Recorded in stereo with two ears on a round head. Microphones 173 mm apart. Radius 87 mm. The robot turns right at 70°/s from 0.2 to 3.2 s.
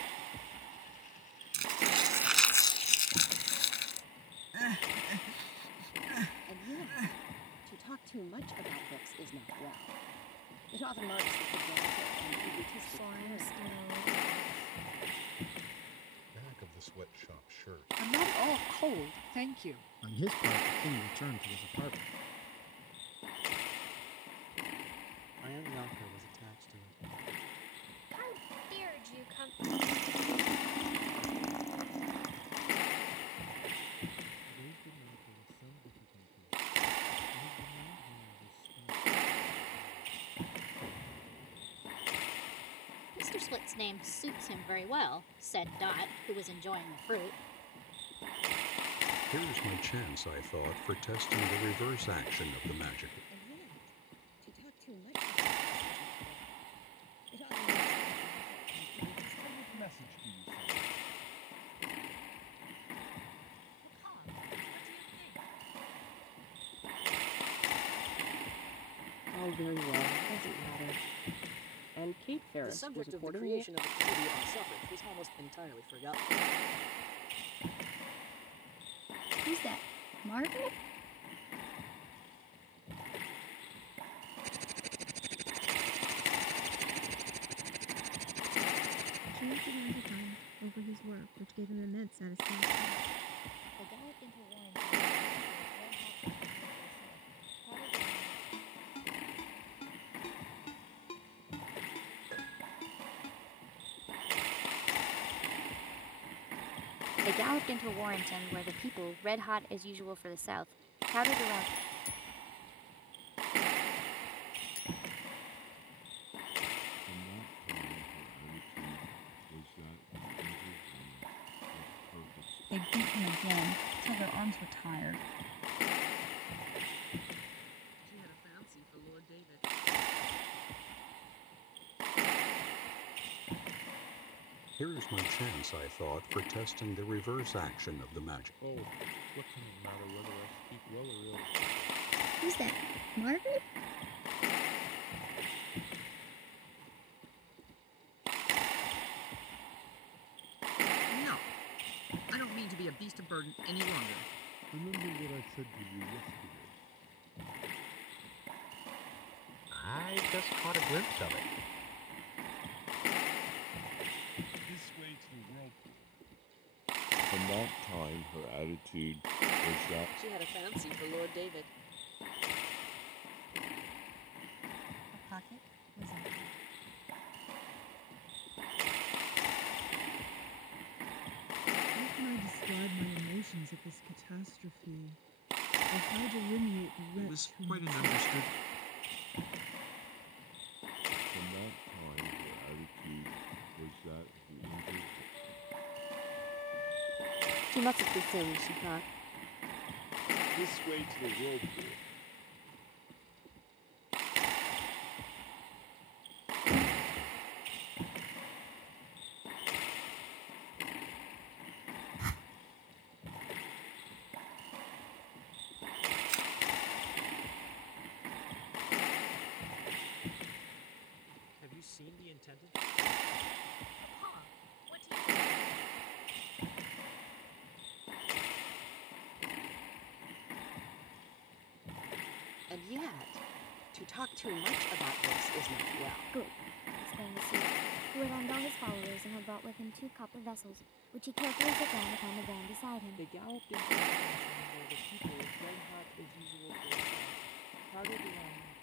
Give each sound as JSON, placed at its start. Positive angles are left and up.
{"t": 1.5, "sound": "crumpling", "azimuth_deg": -55}
{"t": 4.5, "sound": "crying", "side_deg": -70}
{"t": 6.5, "sound": "a woman speaking", "side_deg": 25}
{"t": 12.8, "sound": "a woman speaking", "side_deg": -65}
{"t": 16.3, "sound": "a man speaking", "side_deg": -40}
{"t": 18.0, "sound": "a woman speaking", "side_deg": -40}
{"t": 20.0, "sound": "a man speaking", "side_deg": 25}
{"t": 25.4, "sound": "a man speaking", "side_deg": -20}
{"t": 28.1, "sound": "a woman speaking", "side_deg": -50}
{"t": 29.6, "sound": "a splash", "side_deg": 15}
{"t": 34.5, "sound": "a man speaking", "side_deg": 60}
{"t": 40.8, "sound": "an explosion", "side_deg": 5}
{"t": 43.2, "sound": "a woman speaking", "side_deg": 30}
{"t": 49.3, "sound": "a man speaking", "side_deg": 50}
{"t": 53.3, "sound": "a woman speaking", "side_deg": 35}
{"t": 59.4, "sound": "a man speaking", "side_deg": 35}
{"t": 63.8, "sound": "a woman speaking", "side_deg": 65}
{"t": 69.3, "sound": "a woman speaking", "side_deg": 25}
{"t": 72.6, "sound": "a man speaking", "side_deg": -15}
{"t": 79.5, "sound": "a woman speaking", "side_deg": 10}
{"t": 84.4, "sound": "typing on a keyboard", "side_deg": -40}
{"t": 89.3, "sound": "a woman speaking", "side_deg": -75}
{"t": 93.8, "sound": "a woman speaking", "side_deg": 25}
{"t": 98.5, "sound": "a ringtone", "side_deg": 30}
{"t": 102.3, "sound": "a piano", "side_deg": -50}
{"t": 107.2, "sound": "a woman speaking", "side_deg": -10}
{"t": 111.8, "sound": "a bicycle bell", "side_deg": 80}
{"t": 117.1, "sound": "a man speaking", "side_deg": 35}
{"t": 122.7, "sound": "a woman speaking", "side_deg": -30}
{"t": 128.1, "sound": "a woman speaking", "side_deg": 65}
{"t": 134.8, "sound": "a man speaking", "side_deg": 20}
{"t": 138.6, "sound": "a man speaking", "side_deg": 65}
{"t": 142.4, "sound": "a woman speaking", "side_deg": -15}
{"t": 151.1, "sound": "a man speaking", "side_deg": 80}
{"t": 154.7, "sound": "a man speaking", "side_deg": -20}
{"t": 159.7, "sound": "a man speaking", "side_deg": 10}
{"t": 164.7, "sound": "a man speaking", "side_deg": 45}
{"t": 167.3, "sound": "a man speaking", "side_deg": -15}
{"t": 170.2, "sound": "a woman speaking", "side_deg": -30}
{"t": 175.1, "sound": "a woman speaking", "side_deg": -15}
{"t": 181.9, "sound": "a woman speaking", "side_deg": -70}
{"t": 187.2, "sound": "a man speaking", "side_deg": 70}
{"t": 191.3, "sound": "a man speaking", "side_deg": -70}
{"t": 195.3, "sound": "a flute", "side_deg": 35}
{"t": 197.7, "sound": "a woman speaking", "side_deg": -15}
{"t": 200.6, "sound": "a man speaking", "side_deg": 45}
{"t": 206.7, "sound": "a thud", "side_deg": -40}
{"t": 212.2, "sound": "a whoosh", "side_deg": -70}
{"t": 216.3, "sound": "a camera shutter", "side_deg": -55}
{"t": 221.6, "sound": "a man speaking", "side_deg": 50}
{"t": 224.0, "sound": "a woman speaking", "side_deg": 70}
{"t": 232.7, "sound": "a woman speaking", "side_deg": -5}
{"t": 236.3, "sound": "a woman speaking", "side_deg": -10}
{"t": 243.2, "sound": "a woman speaking", "side_deg": 35}